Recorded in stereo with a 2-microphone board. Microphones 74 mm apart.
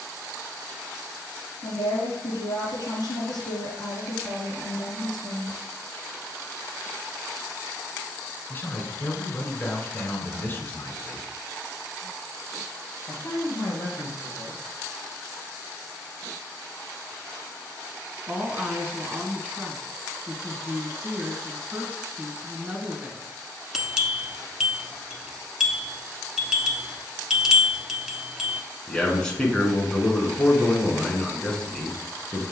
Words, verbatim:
And there he drew out the function of the Spirit out of his body, and then he swooned. Besides, everybody bows down to Missus Nicely. I find my reference to this. All eyes were on the Christ, which is being cleared for the first piece of another veil. The average speaker will deliver the foregoing line on destiny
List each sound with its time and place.
1.6 s a woman speaking: 70° left (ahead or behind), 4 m
8.5 s a man speaking: 30° left (ahead or behind), 1.7 m
13.1 s a man speaking: 50° left (ahead or behind), 2.5 m
18.3 s a woman speaking: 25° right (ahead or behind), 1.7 m
23.7 s a bell: 10° right (ahead or behind), 1.1 m
28.9 s a man speaking: 10° left (ahead or behind), 2.0 m